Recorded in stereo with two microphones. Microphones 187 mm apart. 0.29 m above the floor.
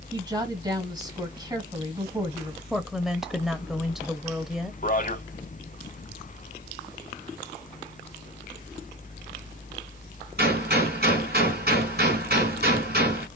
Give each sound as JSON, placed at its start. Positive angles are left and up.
{"t": 0.1, "sound": "a woman speaking", "side_deg": -20, "distance_m": 2.5}
{"t": 2.7, "sound": "a woman speaking", "side_deg": 0, "distance_m": 0.9}
{"t": 4.8, "sound": "a man speaking", "side_deg": 50, "distance_m": 1.6}
{"t": 10.4, "sound": "a gunshot", "side_deg": -60, "distance_m": 4.0}